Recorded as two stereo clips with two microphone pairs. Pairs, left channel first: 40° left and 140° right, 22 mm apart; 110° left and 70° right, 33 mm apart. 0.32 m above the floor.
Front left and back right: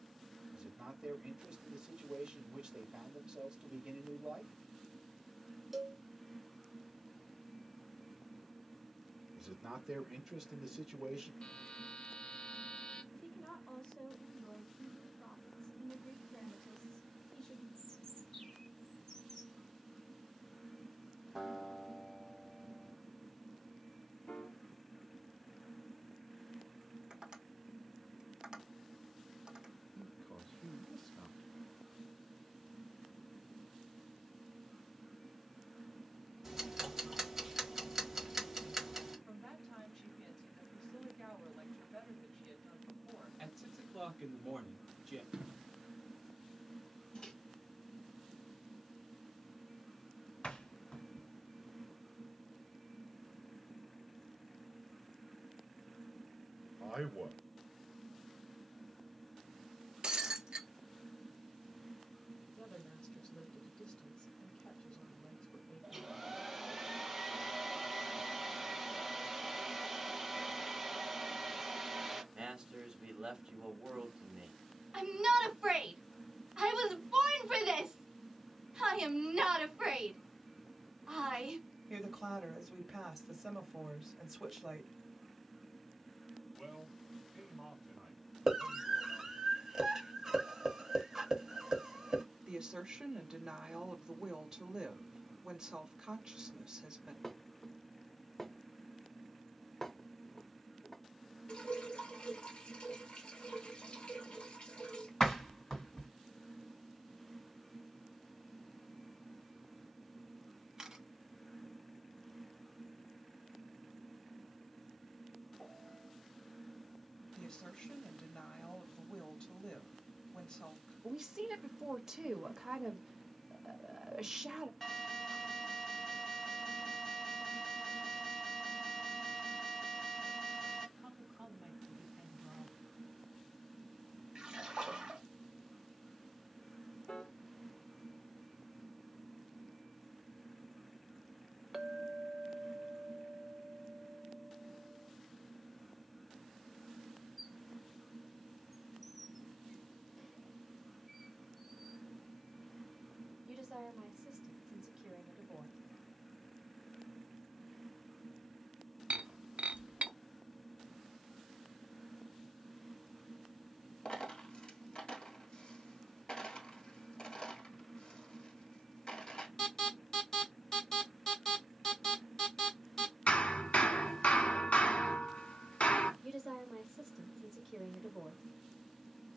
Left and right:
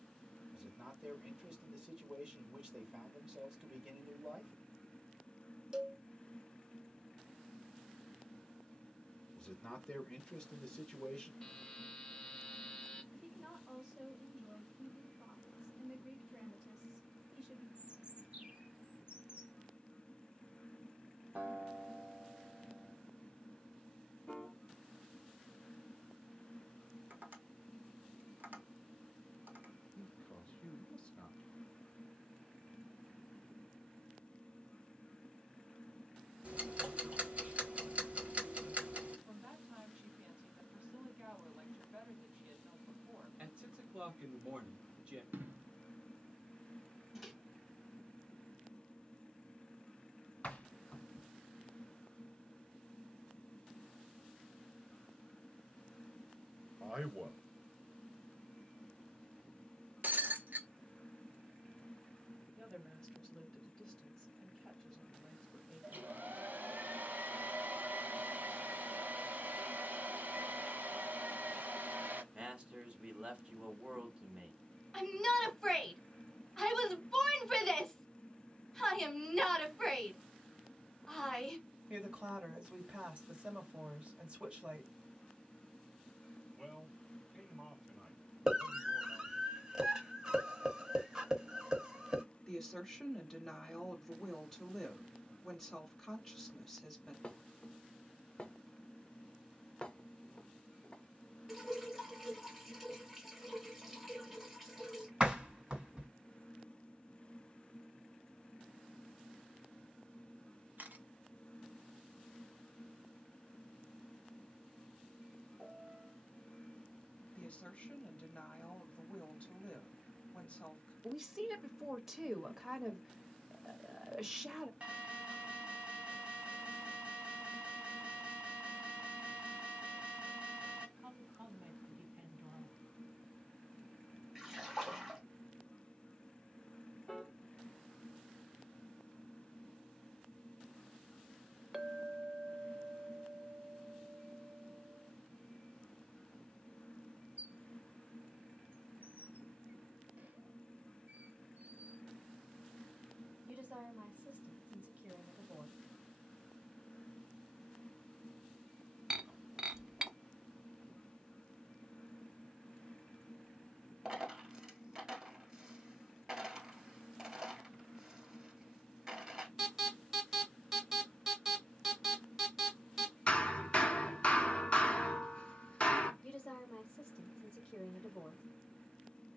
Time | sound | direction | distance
0.5 | a man speaking | 120° right | 1.3 m
5.7 | a cowbell | 60° right | 0.7 m
9.4 | a man speaking | 140° left | 1.0 m
11.4 | a buzzer | 35° left | 0.8 m
13.1 | a woman speaking | 5° right | 1.8 m
17.8 | a bird | 15° right | 1.5 m
21.4 | a guitar | 55° right | 1.3 m
24.3 | a piano | 55° left | 1.0 m
27.1 | tapping | 85° right | 1.2 m
29.9 | a man speaking | 110° left | 1.0 m
36.4 | ticking | 65° right | 1.4 m
39.3 | a woman speaking | 35° right | 1.9 m
43.4 | a man speaking | 45° right | 1.7 m
45.3 | an explosion | 85° right | 0.9 m
47.1 | a microwave | 5° left | 1.3 m
50.4 | a door slam | 65° left | 1.5 m
56.8 | a man speaking | 75° right | 0.9 m
60.0 | breaking glass | 90° right | 0.9 m
62.6 | a woman speaking | 35° left | 1.5 m
65.8 | a hair dryer | 60° right | 0.8 m
72.3 | a man speaking | 105° right | 1.1 m
74.9 | a shout | 175° right | 1.7 m
81.9 | a woman speaking | 60° right | 1.6 m
86.5 | a man speaking | straight ahead | 1.5 m
88.5 | a scream | 105° right | 1.2 m
92.5 | a woman speaking | straight behind | 1.0 m
97.2 | dishes clattering | 85° left | 0.6 m
101.5 | dripping | 10° left | 1.2 m
105.2 | a door slam | 15° right | 1.9 m
110.8 | a camera shutter | 75° right | 1.0 m
115.6 | a piano | 45° right | 1.8 m
117.3 | a woman speaking | 75° left | 1.2 m
121.0 | a woman speaking | 115° right | 0.9 m
124.8 | an alarm | 40° right | 1.9 m
131.0 | a woman speaking | 90° right | 2 m
134.3 | a splash | 135° right | 1.1 m
137.1 | a piano | 15° left | 0.7 m
141.7 | a clink | 80° right | 0.5 m
147.4 | a squeak | 45° right | 0.6 m
153.4 | a woman speaking | 80° right | 1.8 m
159.1 | breaking glass | 135° right | 0.7 m
164.1 | a dropped coin | 5° right | 1.4 m
169.6 | an alarm | 5° right | 2.0 m
173.3 | hammering | 50° left | 0.9 m
176.2 | a woman speaking | 115° left | 0.9 m